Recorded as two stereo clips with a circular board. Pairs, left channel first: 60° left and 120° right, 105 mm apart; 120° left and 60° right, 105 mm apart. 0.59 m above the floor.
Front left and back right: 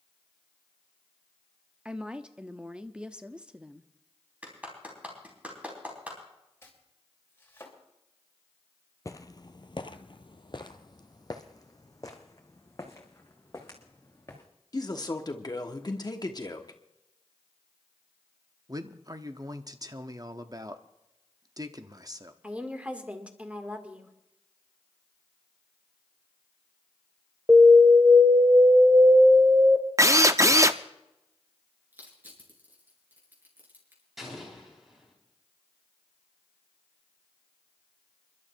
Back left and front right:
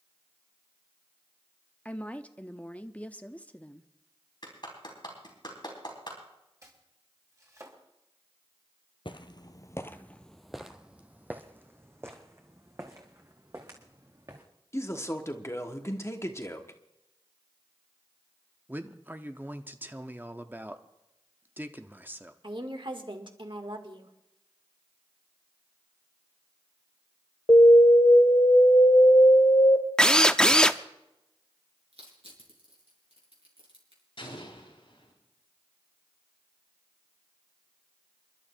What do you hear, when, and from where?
1.9 s a woman speaking: 175° left, 0.7 m
4.4 s a clap: 165° left, 4 m
6.6 s chopping: 5° right, 3 m
9.1 s footsteps: 110° left, 0.9 m; by 14.4 s 5° right, 3.5 m
14.7 s a man speaking: 75° left, 1.2 m
18.7 s a man speaking: 115° right, 0.8 m
22.4 s a woman speaking: 45° right, 1.9 m
27.5 s an alarm: 170° left, 1.8 m
30.0 s a drill: 160° right, 0.5 m
31.9 s crushing: 50° right, 4.5 m
34.2 s an explosion: 150° left, 4.5 m